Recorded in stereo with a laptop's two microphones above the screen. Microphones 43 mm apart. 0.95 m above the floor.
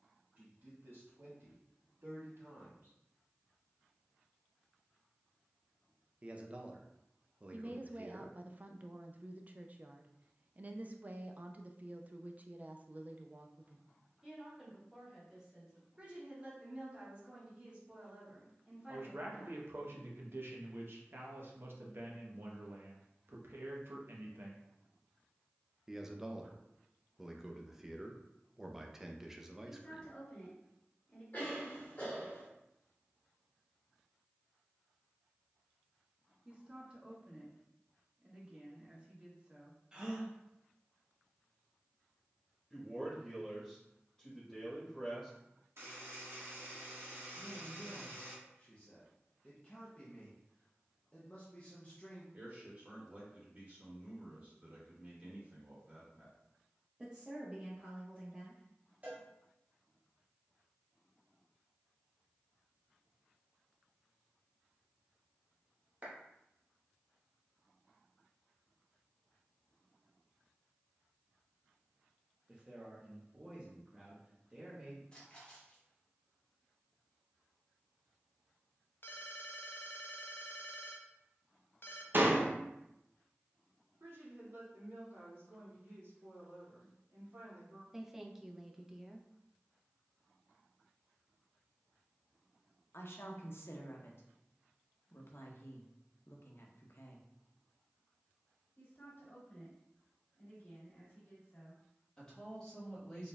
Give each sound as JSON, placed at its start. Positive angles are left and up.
{"t": 0.4, "sound": "a man speaking", "side_deg": -40, "distance_m": 1.0}
{"t": 6.2, "sound": "a man speaking", "side_deg": -30, "distance_m": 0.5}
{"t": 7.5, "sound": "a woman speaking", "side_deg": -35, "distance_m": 0.5}
{"t": 14.2, "sound": "a woman speaking", "side_deg": -15, "distance_m": 1.6}
{"t": 16.0, "sound": "a woman speaking", "side_deg": -30, "distance_m": 1.4}
{"t": 18.9, "sound": "a man speaking", "side_deg": -55, "distance_m": 0.9}
{"t": 25.9, "sound": "a man speaking", "side_deg": -10, "distance_m": 0.5}
{"t": 29.6, "sound": "a woman speaking", "side_deg": 20, "distance_m": 1.7}
{"t": 31.3, "sound": "a cough", "side_deg": 35, "distance_m": 1.8}
{"t": 36.5, "sound": "a woman speaking", "side_deg": -20, "distance_m": 1.6}
{"t": 39.9, "sound": "a gasp", "side_deg": -20, "distance_m": 0.7}
{"t": 42.7, "sound": "a man speaking", "side_deg": 10, "distance_m": 1.4}
{"t": 45.8, "sound": "a buzzer", "side_deg": -65, "distance_m": 1.4}
{"t": 47.4, "sound": "a man speaking", "side_deg": 25, "distance_m": 0.7}
{"t": 52.3, "sound": "a man speaking", "side_deg": -30, "distance_m": 2.0}
{"t": 57.0, "sound": "a woman speaking", "side_deg": -20, "distance_m": 0.8}
{"t": 59.0, "sound": "a cowbell", "side_deg": -40, "distance_m": 0.9}
{"t": 66.0, "sound": "a clap", "side_deg": -35, "distance_m": 1.1}
{"t": 72.5, "sound": "a man speaking", "side_deg": -20, "distance_m": 0.7}
{"t": 75.1, "sound": "a splash", "side_deg": 20, "distance_m": 1.0}
{"t": 79.0, "sound": "a ringtone", "side_deg": 50, "distance_m": 0.5}
{"t": 82.1, "sound": "a door slam", "side_deg": -50, "distance_m": 0.6}
{"t": 84.0, "sound": "a woman speaking", "side_deg": -75, "distance_m": 2.0}
{"t": 87.9, "sound": "a woman speaking", "side_deg": -10, "distance_m": 0.6}
{"t": 92.9, "sound": "a woman speaking", "side_deg": 65, "distance_m": 0.7}
{"t": 98.8, "sound": "a woman speaking", "side_deg": 40, "distance_m": 1.7}
{"t": 102.2, "sound": "a woman speaking", "side_deg": 15, "distance_m": 1.2}